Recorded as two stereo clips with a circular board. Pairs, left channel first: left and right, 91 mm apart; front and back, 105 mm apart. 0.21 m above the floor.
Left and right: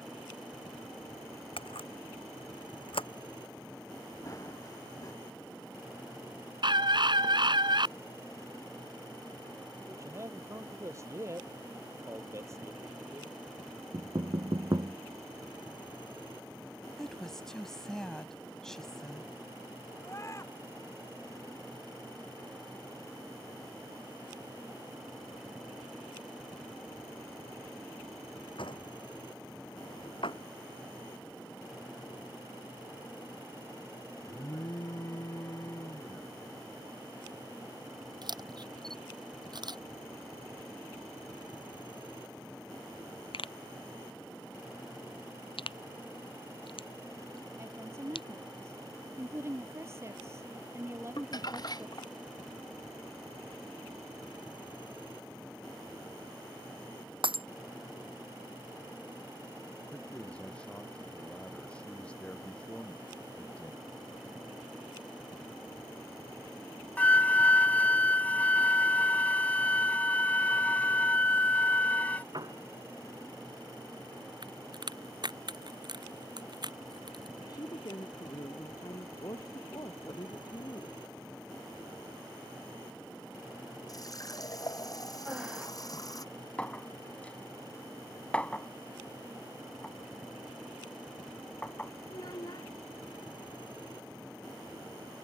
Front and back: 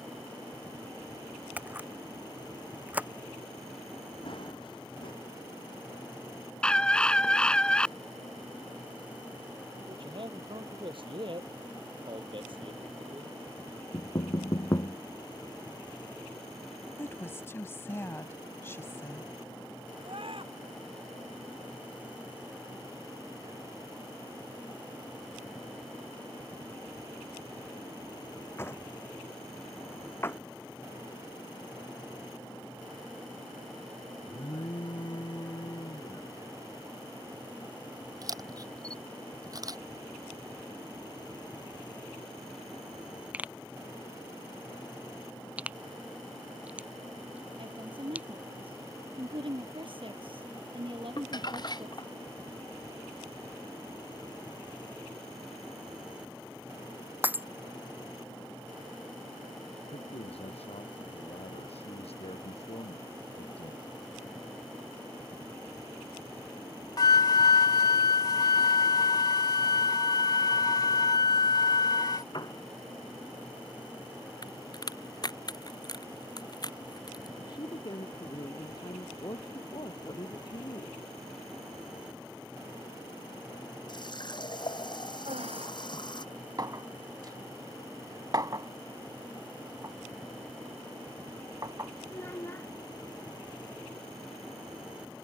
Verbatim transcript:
Yet. Oh, that's it. It was too sad, she said. Including the first six and the eleventh and twelfth six. Quickly as I shot to the ladder, she was there before me. She began to read in times worse before what he was doing.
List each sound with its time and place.
1.6 s a camera shutter: 105° left
4.2 s running footsteps: 40° left
6.6 s a scream: 80° right
9.9 s a man speaking: 145° right
13.9 s knocking: 50° right
17.0 s a woman speaking: 15° left
20.0 s a scream: 150° left
28.6 s a drawer: 70° left
34.3 s an alarm: 45° left
38.2 s a camera shutter: 125° right
43.3 s a pop: 105° left
47.6 s a woman speaking: 150° right
51.2 s crumpling: 50° left
57.2 s breaking glass: 105° right
59.9 s a man speaking: 15° left
67.0 s a flute: 25° left
72.3 s a piano: 45° right
74.4 s a crack: 50° right
77.4 s a woman speaking: 45° left
83.9 s a running tap: 45° left
85.2 s breathing: 170° right
86.6 s a clink: 160° left
92.1 s a child speaking: 65° left